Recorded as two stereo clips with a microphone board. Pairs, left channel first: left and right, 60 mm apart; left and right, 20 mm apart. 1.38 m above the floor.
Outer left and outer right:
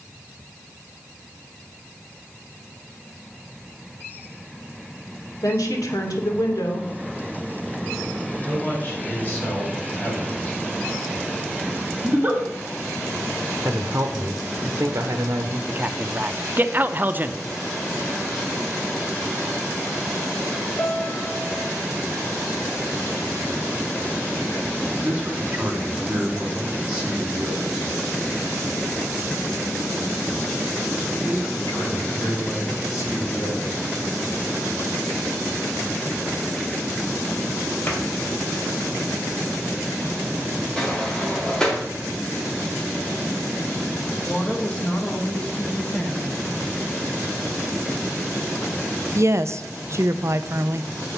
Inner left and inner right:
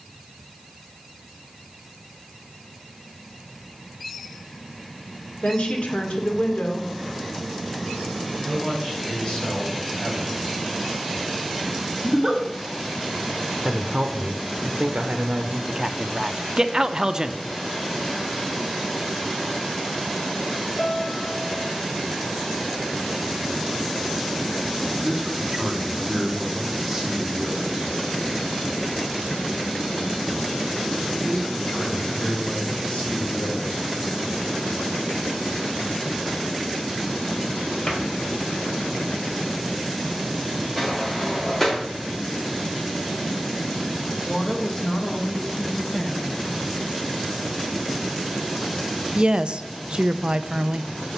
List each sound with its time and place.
5.4 s a woman speaking: 75° left (ahead or behind), 2.5 m
8.4 s a man speaking: 30° left (ahead or behind), 4.5 m
12.0 s a giggle: 25° right (ahead or behind), 2.5 m
13.7 s a woman speaking: 55° right (ahead or behind), 0.9 m
15.7 s a man speaking: 35° right (ahead or behind), 0.8 m
20.8 s a piano: 25° left (ahead or behind), 1.5 m
24.9 s a man speaking: 25° right (ahead or behind), 3 m
31.1 s a man speaking: 55° left (ahead or behind), 6.5 m
37.9 s a cupboard door: 35° left (ahead or behind), 3 m
40.8 s a sliding door: 10° left (ahead or behind), 3 m
44.2 s a woman speaking: 20° left (ahead or behind), 1.9 m
49.1 s a woman speaking: 50° right (ahead or behind), 0.6 m